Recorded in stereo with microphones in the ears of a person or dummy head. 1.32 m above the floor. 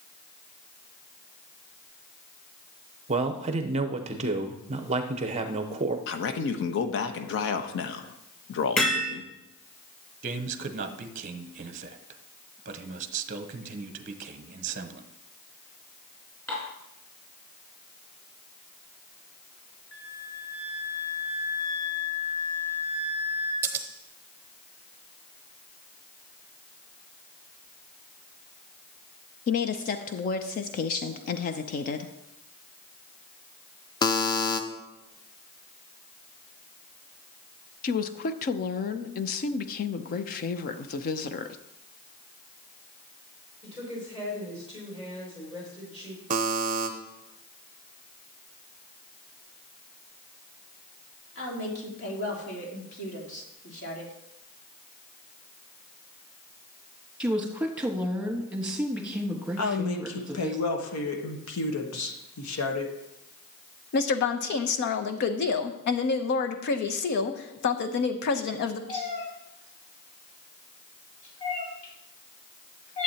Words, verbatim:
Well, I didn't know what to do, not liking to have no corpse. I reckon you can go back and dry off now, drawled Jimmy. James could not be king in effect, but he must still continue to be king in semblance. He made a step towards his patient and hesitated. She was quick to learn and soon became a great favorite with the visitors. He took his head in his two hands and rested cheek. I'll make you pay well for your impudence, he shouted. She was quick to learn and soon became a great I'll favorite. I'll make you pay well for your impudence, he shouted. Mister Bonteen snarled a good deal, and the new Lord Privy Seal thought that the new president of the...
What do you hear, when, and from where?
3.1 s a man speaking: 25° right (ahead or behind), 0.7 m
6.1 s a man speaking: 65° left (ahead or behind), 1.0 m
8.8 s hammering: 5° left (ahead or behind), 3.5 m
10.2 s a man speaking: 40° right (ahead or behind), 0.7 m
16.5 s dishes clattering: 10° left (ahead or behind), 4.5 m
19.9 s a flute: 65° left (ahead or behind), 1.9 m
23.6 s scissors: 15° right (ahead or behind), 0.8 m
29.5 s a woman speaking: 45° left (ahead or behind), 0.5 m
34.0 s a buzzer: 20° left (ahead or behind), 0.7 m
37.8 s a woman speaking: 45° left (ahead or behind), 0.7 m
43.6 s a woman speaking: 30° left (ahead or behind), 3.5 m
46.3 s a buzzer: 30° right (ahead or behind), 0.7 m
51.4 s a woman speaking: 60° left (ahead or behind), 3.5 m
57.2 s a woman speaking: 10° right (ahead or behind), 1.4 m
59.6 s a woman speaking: 90° left, 1.3 m
63.9 s a woman speaking: 60° left (ahead or behind), 0.8 m
68.9 s a cat meowing: 40° left (ahead or behind), 3 m